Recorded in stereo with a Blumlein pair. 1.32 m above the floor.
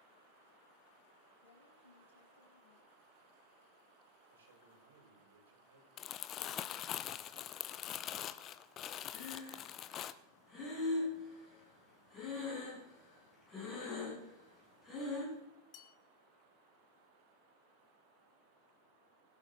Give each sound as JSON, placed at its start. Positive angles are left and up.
{"t": 1.4, "sound": "a woman speaking", "azimuth_deg": 60, "distance_m": 7.5}
{"t": 4.3, "sound": "a man speaking", "azimuth_deg": -65, "distance_m": 6.0}
{"t": 6.0, "sound": "crumpling", "azimuth_deg": 30, "distance_m": 0.7}
{"t": 9.1, "sound": "breathing", "azimuth_deg": 15, "distance_m": 7.5}
{"t": 15.7, "sound": "a bell", "azimuth_deg": 35, "distance_m": 1.3}